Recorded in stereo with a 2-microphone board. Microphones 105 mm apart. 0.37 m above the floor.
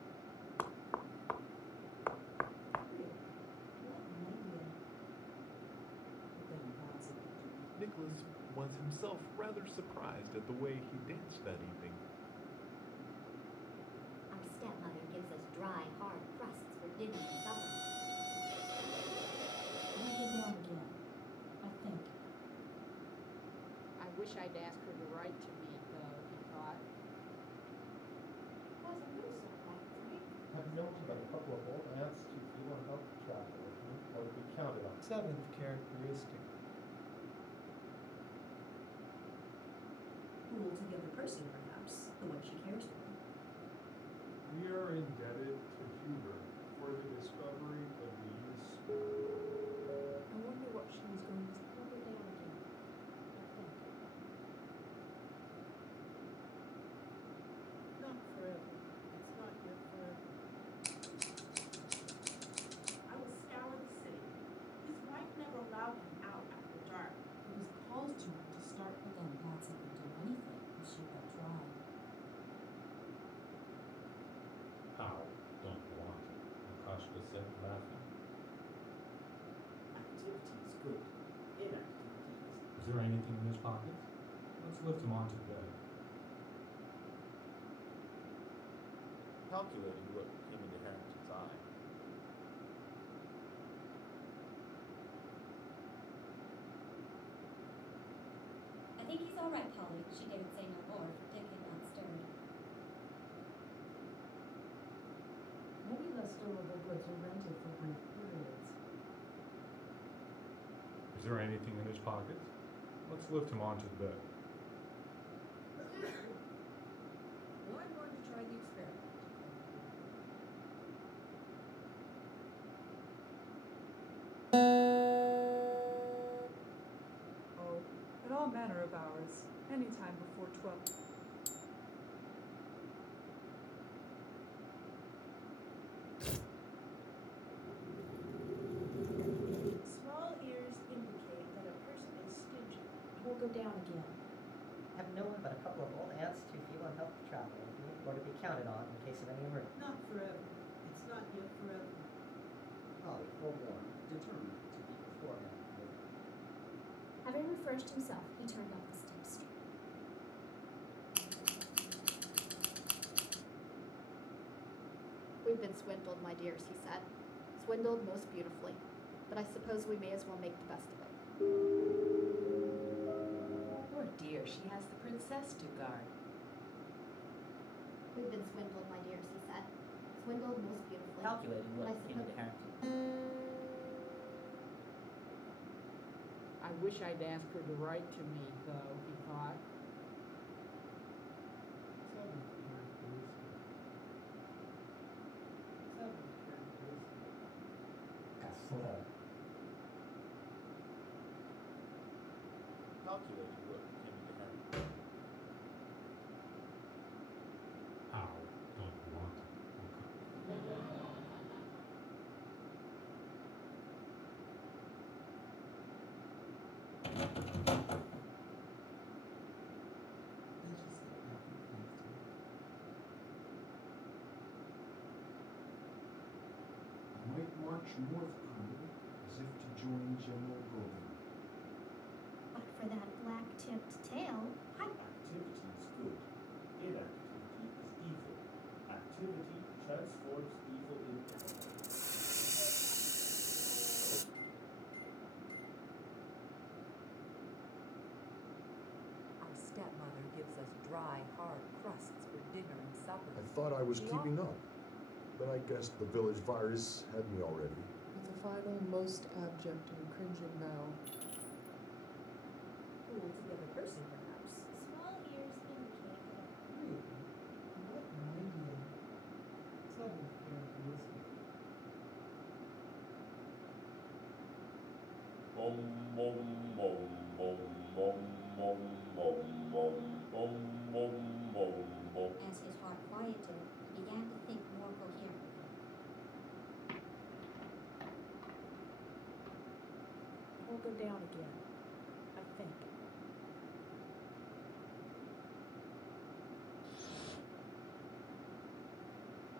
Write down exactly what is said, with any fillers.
Nicholas was himself rather surprised at the way he danced that evening. Our stepmother gives us dry, hard crusts for dinner and supper. Write it down again, I think. I wish I'd asked her to write to me, though, he thought. Wasn't you so right? I've noted that a couple of old aunts who feel about the travel with me or to be counted on. Seventh characteristic. Altogether person, perhaps, the one she cares for. We are indebted to Huber for the discovery of these. I wonder what she was going to say. Put it down again. I think. Not forever. It's not yet forever. I will scour the city. His wife never allowed him out after dark. It was called to him to start with them. Patsy could do anything if she but tried. How? Don't want it, Lukashka said, laughing. Activity is good. Inactivity is... Is there anything in his pockets? Let's lift him onto the bed. Calculating what came into Harrington's eye. I think he's all right, Polly. She dared say no more, for Dick had not stirred. Maybe less durable goods are rented for brief periods. Is there anything in his pockets? Let's lift him onto the bed. Well, I'm going to try the experiment. All manner of hours, any time before twelve. Small ears indicate that a person is stingy. We'll go down again. I have no one but a couple of old aunts too feeble and help to travel with me, or to be counted on in case of any emergency. Not forever. It's not yet forever. Polly, forewarned, determined to be beforehand. Having refreshed himself, he turned up the steep street. We've been swindled, my dears, he said. Swindled most beautifully. But I suppose we may as well make the best of it. Poor dear, she has the princess to guard. We've been swindled, my dears, he said. Swindled most beautifully. Calculating what came into Harrington. I wish I'd asked her to write to me, though, he thought. Seventh characteristic. Seventh characteristic. Castle. Calculating what came into Harrington. How? Don't want it. Okay. March north, Colonel, as if to join General Govan. But for that black-tipped tail, I... Activity is good. Inactivity is evil. Activity transforms evil into... Our stepmother gives us dry, hard crusts for dinner and supper. I thought I was she keeping up. But I guess the village virus had me already. With a final, most abject and cringing bow. Altogether person, perhaps. Small ears indicate that. Really? What an idea. Seventh characteristic. Bum bum bum bum bum bum bum bum bum bum bum bum. As his heart quieted, he began to think more coherently. We'll go down again, I think.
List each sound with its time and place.
0.6 s knocking: 20° left (ahead or behind), 0.7 m
2.8 s a woman speaking: 45° left (ahead or behind), 2.5 m
6.4 s a woman speaking: 35° left (ahead or behind), 1.6 m
7.8 s a man speaking: 15° right (ahead or behind), 0.9 m
14.3 s a woman speaking: 5° right (ahead or behind), 1.7 m
17.1 s a violin: 40° right (ahead or behind), 1.0 m
19.9 s a woman speaking: 40° right (ahead or behind), 3.5 m
24.0 s a woman speaking: 10° left (ahead or behind), 0.8 m
28.6 s a woman speaking: 35° right (ahead or behind), 3 m
30.5 s a man speaking: 60° left (ahead or behind), 2 m
35.0 s a man speaking: centre (ahead or behind), 2 m
40.5 s a woman speaking: 15° right (ahead or behind), 4.5 m
44.4 s a man speaking: 35° left (ahead or behind), 3 m
48.9 s a piano: 20° right (ahead or behind), 0.9 m
50.3 s a woman speaking: 25° right (ahead or behind), 1.1 m
51.7 s a woman speaking: 45° left (ahead or behind), 1.2 m
58.0 s a man speaking: 15° left (ahead or behind), 1.8 m
60.8 s scissors: centre (ahead or behind), 1.4 m
63.1 s a woman speaking: 10° left (ahead or behind), 5.5 m
67.5 s a woman speaking: 40° right (ahead or behind), 3 m
69.0 s a woman speaking: 55° left (ahead or behind), 3 m
75.0 s a man speaking: 40° left (ahead or behind), 1.9 m
79.9 s a man speaking: 35° right (ahead or behind), 4.5 m
82.8 s a man speaking: 60° right (ahead or behind), 2 m
89.5 s a man speaking: 45° left (ahead or behind), 1.1 m
99.0 s a woman speaking: 55° left (ahead or behind), 2.5 m
105.8 s a woman speaking: 15° left (ahead or behind), 5 m
111.2 s a man speaking: 10° right (ahead or behind), 1.3 m
115.8 s a sneeze: 10° left (ahead or behind), 4.5 m
117.6 s a woman speaking: 5° left (ahead or behind), 1.8 m
124.5 s a guitar: 60° right (ahead or behind), 0.6 m
127.6 s a woman speaking: 15° right (ahead or behind), 0.9 m
130.9 s a bell: 55° left (ahead or behind), 0.7 m
136.2 s tearing paper: 10° left (ahead or behind), 1.0 m
137.6 s boiling: 70° left (ahead or behind), 1.9 m
139.8 s a woman speaking: 20° right (ahead or behind), 2.5 m
143.2 s a woman speaking: centre (ahead or behind), 4.5 m
145.0 s a man speaking: 5° left (ahead or behind), 1.8 m
149.8 s a man speaking: 15° left (ahead or behind), 6 m
153.0 s a man speaking: 30° left (ahead or behind), 2.5 m
157.2 s a woman speaking: 30° left (ahead or behind), 1.3 m
161.2 s scissors: 15° right (ahead or behind), 0.8 m
165.4 s a woman speaking: 5° left (ahead or behind), 1.2 m
171.4 s a piano: 35° left (ahead or behind), 4.5 m
173.9 s a woman speaking: 5° left (ahead or behind), 2.5 m
178.2 s a woman speaking: 10° right (ahead or behind), 3 m
181.2 s a man speaking: 20° right (ahead or behind), 2.0 m
182.8 s a guitar: 10° right (ahead or behind), 3.5 m
186.6 s a woman speaking: 15° left (ahead or behind), 0.8 m
192.1 s a man speaking: 20° left (ahead or behind), 3.5 m
195.9 s a man speaking: 15° right (ahead or behind), 3 m
198.4 s a man speaking: 25° right (ahead or behind), 3.5 m
203.0 s a man speaking: 50° right (ahead or behind), 1.3 m
204.7 s a thud: centre (ahead or behind), 4 m
208.1 s a man speaking: 35° right (ahead or behind), 5.5 m
210.1 s laughter: centre (ahead or behind), 1.7 m
217.0 s a rattle: 70° left (ahead or behind), 0.9 m
220.6 s a woman speaking: 45° left (ahead or behind), 6 m
227.1 s a man speaking: 5° left (ahead or behind), 4 m
232.5 s a woman speaking: 5° left (ahead or behind), 2.5 m
235.0 s a man speaking: 60° left (ahead or behind), 2.5 m
241.3 s a hiss: 30° right (ahead or behind), 0.5 m
244.3 s a microwave: 50° left (ahead or behind), 2.5 m
249.4 s a woman speaking: 25° right (ahead or behind), 1.2 m
253.3 s a man speaking: 35° left (ahead or behind), 1.0 m
258.1 s a woman speaking: 35° right (ahead or behind), 1.1 m
261.0 s a dropped coin: 80° left, 1.4 m
263.1 s a woman speaking: 20° left (ahead or behind), 1.1 m
264.7 s a woman speaking: 60° left (ahead or behind), 2.5 m
266.6 s a woman speaking: 35° left (ahead or behind), 2.5 m
269.9 s a man speaking: 25° right (ahead or behind), 3.5 m
275.6 s singing: 55° right (ahead or behind), 1.8 m
282.4 s a woman speaking: 45° left (ahead or behind), 1.9 m
286.9 s typing on a keyboard: 35° right (ahead or behind), 3 m
290.6 s a woman speaking: 20° left (ahead or behind), 1.2 m
296.8 s dripping: 50° left (ahead or behind), 3 m